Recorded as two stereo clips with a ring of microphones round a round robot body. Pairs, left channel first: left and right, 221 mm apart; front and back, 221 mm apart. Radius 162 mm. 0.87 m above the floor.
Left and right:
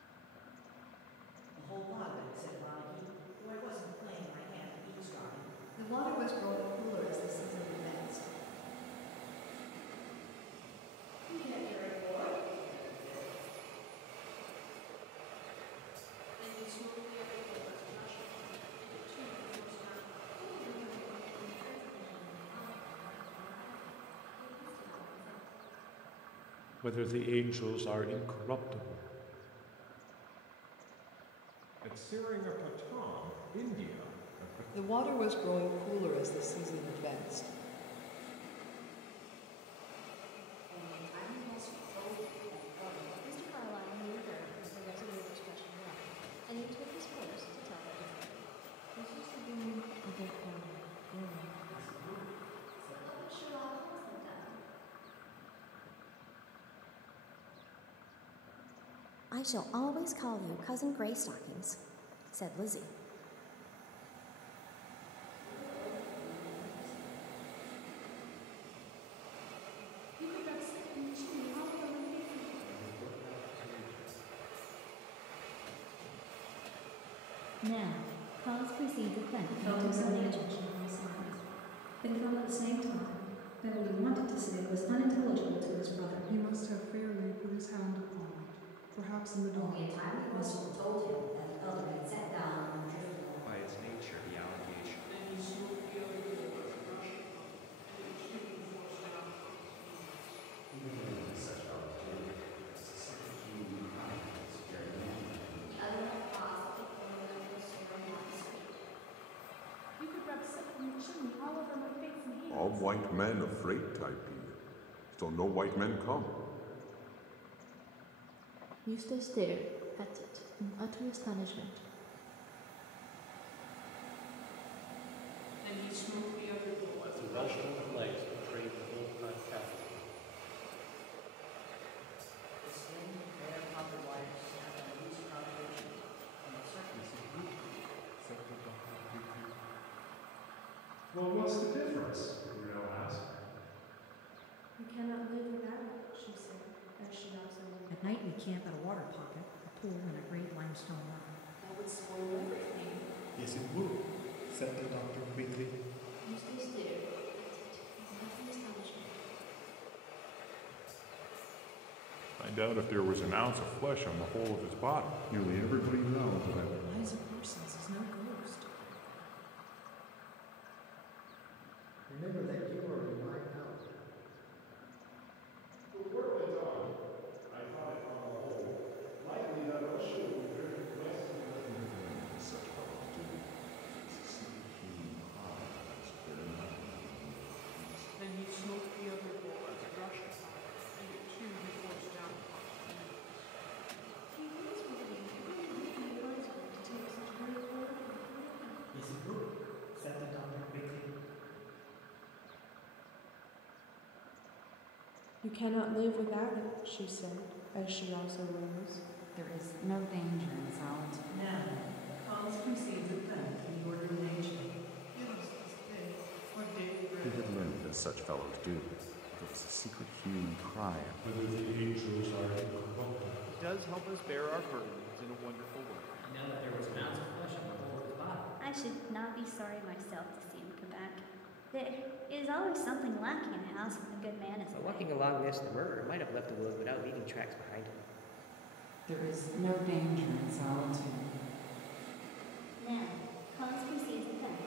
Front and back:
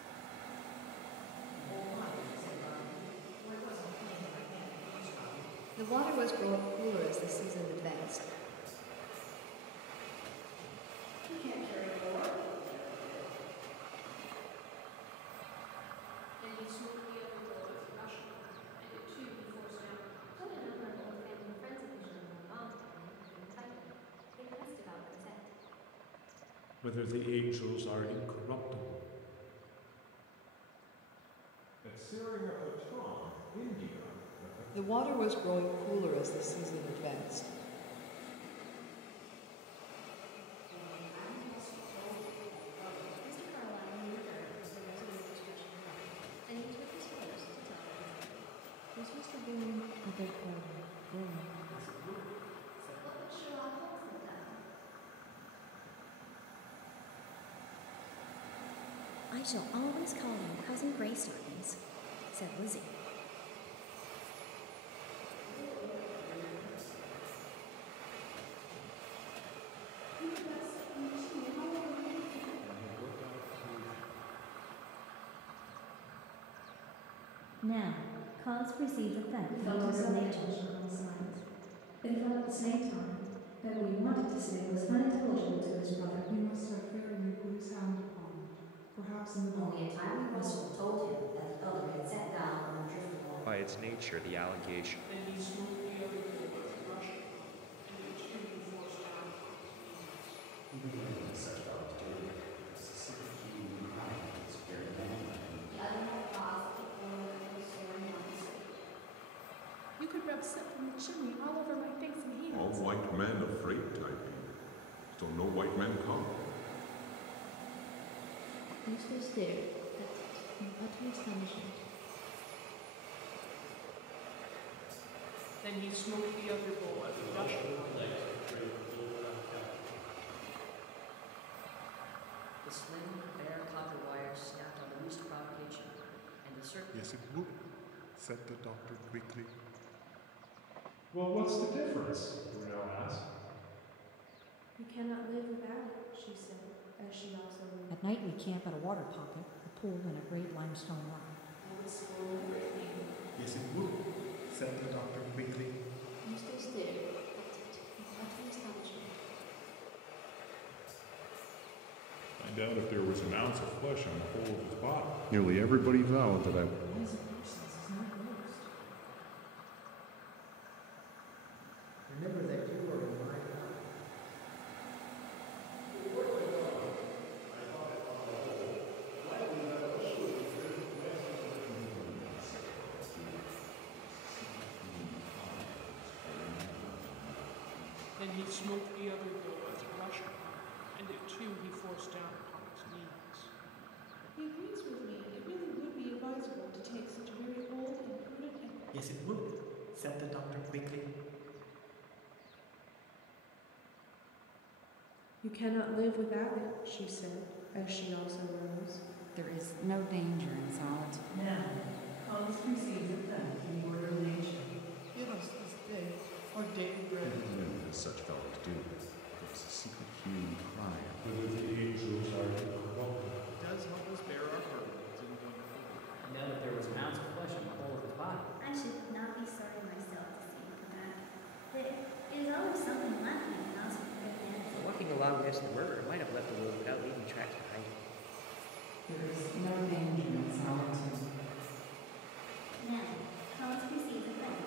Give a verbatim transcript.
The water was brought cooler as the season advanced. You can't carry more. Then you smoothly over the water to brush it into two before down. Whether the angels are incorruptible. At Seringapatam, India, the water was growing cooler as the season advanced. Mister Carlyle knew her as the resident of Description Rock, and he took his horse to tell everything. This was the beginning of their family. I shall always call you Cousin Greystockings, said Lizzie. Now, cause precedes effect in the laws of nature. They felt at the same time that what he wanted to say was unintelligible to his brother. He must have fairly put his hand upon it, perhaps in the dawn. The entire Russell told him that the elder had sat down on the driftwood. By its nature, the allegation. Then he smoothly over the river to brush it off, and it came force down. Even though he set out to do it, it's a second human kindness very long. I don't have positive or story monster. You could rub soap from the chimney all over my face and hands. All white men afraid typing. So no white men come. Eustace stared at it in utter astonishment. Then he smoked the other bowl as a Russian legs betrayed the full-time cavalry. The slim, bare copper wire snapped on the music foundation, and the circle. Yes, it would, said the doctor quickly. Well, what's the difference? Bruno asked. You cannot live without it, she said, as she also lived. At night we camp at a water pocket, a pool, and a great limestone rock. That would spoil everything. Yes, it would, said the doctor quickly. Eustace stared at it with nothing astonishment. I doubt if there was an ounce of flesh on the whole of his body. Nearly everybody knows that I... He's a person, he's not a ghost. Remember that you were in my house. It worked well. I thought it on the whole. Likely that I should have very pleasant. Then he smoked the other bowl as a brush, and it too he forced down upon his knees. He is really, it really would be advisable to take such a very old and prudent effort. Yes, it would, said the doctor quickly. You cannot live without it, she said, as she also rose. There is no danger in silence. Now, Hans conceived the fact in order of nature. Give us this day, our daily bread. Even men, as such fellows do, it's a secret human cry. Whether the angels are incorruptible. It does help us bear our burdens in a wonderful way. Now that there was an ounce of flesh on the whole of his body. I should not be sorry myself to see him come back. There is always something lacking in the house of a good man. Well, walking along this, the murderer might have left the woods without leaving tracks behind him. There is no danger in solitude. Now, cause precedes effect.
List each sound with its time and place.
1.6 s a man speaking: 40° left, 1.6 m
5.8 s a woman speaking: 135° left, 0.9 m
11.3 s a man speaking: 140° left, 2 m
16.4 s a woman speaking: 115° right, 1.8 m
20.3 s a woman speaking: 100° left, 2.5 m
26.8 s a man speaking: 5° left, 0.7 m
31.8 s a man speaking: 65° right, 0.7 m
34.7 s a woman speaking: 45° left, 0.8 m
40.7 s a woman speaking: 50° right, 2 m
43.2 s a woman speaking: 25° left, 1.0 m
49.0 s a woman speaking: 145° left, 0.6 m
51.7 s a man speaking: 80° left, 3 m
53.0 s a woman speaking: 125° right, 2 m
59.3 s a woman speaking: 20° left, 0.5 m
65.4 s a woman speaking: 60° left, 3 m
70.2 s a woman speaking: 70° right, 1.8 m
72.6 s a man speaking: 125° left, 0.9 m
77.6 s a woman speaking: 125° right, 0.5 m
79.5 s a woman speaking: 55° right, 1.9 m
86.3 s a woman speaking: 75° right, 0.8 m
89.5 s a woman speaking: 135° right, 2.5 m
93.5 s a man speaking: 135° left, 0.6 m
95.1 s a woman speaking: 120° left, 3 m
100.7 s a man speaking: 140° left, 2.5 m
105.7 s a woman speaking: 90° right, 1.9 m
110.0 s a woman speaking: 175° left, 0.8 m
112.5 s a man speaking: 10° left, 0.8 m
118.9 s a woman speaking: 15° right, 0.5 m
125.6 s a woman speaking: 85° left, 1.5 m
127.2 s a man speaking: 10° right, 1.5 m
132.7 s a man speaking: 170° right, 0.9 m
136.9 s a man speaking: 145° left, 0.6 m
141.1 s a man speaking: 60° left, 1.3 m
144.8 s a woman speaking: 130° right, 1.1 m
147.9 s a man speaking: 65° left, 0.5 m
151.6 s a woman speaking: 10° right, 2 m
153.4 s a man speaking: 35° left, 1.2 m
156.2 s a woman speaking: 75° left, 2 m
162.4 s a man speaking: 10° right, 0.6 m
165.3 s a man speaking: 130° left, 0.5 m
166.8 s a woman speaking: 75° right, 0.9 m
172.1 s a man speaking: 175° right, 1.1 m
175.9 s a man speaking: 140° right, 2.0 m
181.7 s a man speaking: 45° right, 1.1 m
188.2 s a woman speaking: 165° left, 0.7 m
194.4 s a woman speaking: 65° left, 1.6 m
198.9 s a man speaking: 160° left, 1.3 m
205.4 s a woman speaking: 30° left, 1.0 m
209.4 s a woman speaking: 175° right, 0.6 m
211.3 s a woman speaking: 120° right, 2 m
215.2 s a man speaking: 110° left, 1.3 m
217.2 s a man speaking: 10° right, 0.6 m
221.2 s a man speaking: 125° right, 1.1 m
223.5 s a man speaking: 5° right, 0.7 m
226.2 s a man speaking: 75° left, 1.9 m
228.6 s a woman speaking: 5° right, 1.2 m
234.7 s a man speaking: 45° left, 0.7 m
239.1 s a woman speaking: 45° right, 1.0 m
242.8 s a woman speaking: 25° left, 2.5 m